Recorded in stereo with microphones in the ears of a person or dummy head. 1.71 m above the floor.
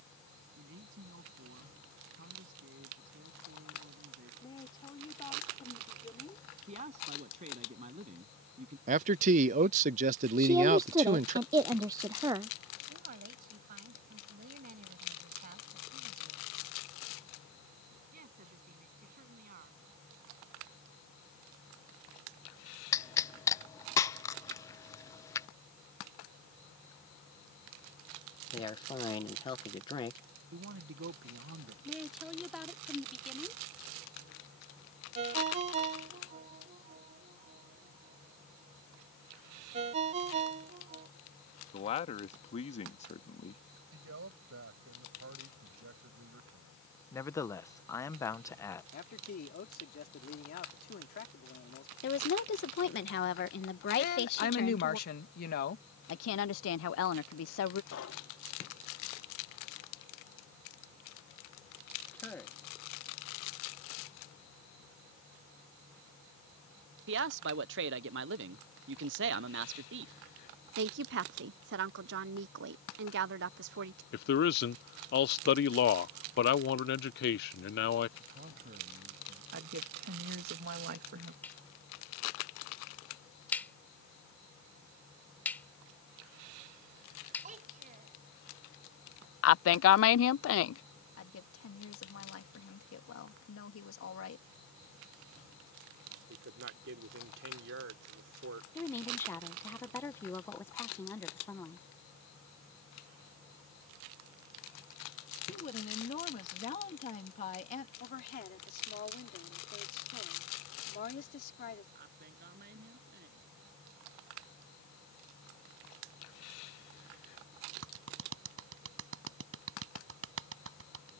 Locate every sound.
0.6 s a man speaking: 70° right (ahead or behind)
4.4 s a woman speaking: 25° left (ahead or behind)
6.7 s a man speaking: 40° right (ahead or behind)
8.9 s a man speaking: 45° right (ahead or behind)
10.4 s a woman speaking: 20° right (ahead or behind)
12.9 s a woman speaking: 45° right (ahead or behind)
18.1 s a woman speaking: 45° right (ahead or behind)
22.9 s a pop: 20° left (ahead or behind)
28.5 s a man speaking: 25° left (ahead or behind)
30.5 s a man speaking: 65° right (ahead or behind)
31.9 s a woman speaking: 5° right (ahead or behind)
35.1 s a ringtone: 30° right (ahead or behind)
41.7 s a man speaking: 40° left (ahead or behind)
43.9 s a man speaking: 85° right
47.1 s a man speaking: 20° left (ahead or behind)
48.9 s a man speaking: 55° left (ahead or behind)
52.0 s a woman speaking: 60° left (ahead or behind)
54.0 s a woman speaking: 55° left (ahead or behind)
56.1 s a woman speaking: 80° left
57.9 s knocking: 75° left (ahead or behind)
62.1 s a man speaking: 10° left (ahead or behind)
67.1 s a man speaking: 70° right (ahead or behind)
70.8 s a woman speaking: 60° right (ahead or behind)
74.1 s a man speaking: 55° left (ahead or behind)
78.2 s a man speaking: 50° right (ahead or behind)
79.5 s a woman speaking: 55° right (ahead or behind)
81.4 s a clap: 10° left (ahead or behind)
87.4 s a child speaking: 45° right (ahead or behind)
89.4 s a woman speaking: 75° left (ahead or behind)
91.2 s a woman speaking: 80° left
96.3 s a man speaking: 65° right (ahead or behind)
98.8 s a woman speaking: 15° left (ahead or behind)
105.5 s a woman speaking: 40° left (ahead or behind)
108.0 s a woman speaking: 50° left (ahead or behind)
112.0 s a woman speaking: 55° right (ahead or behind)
117.8 s a clap: 80° right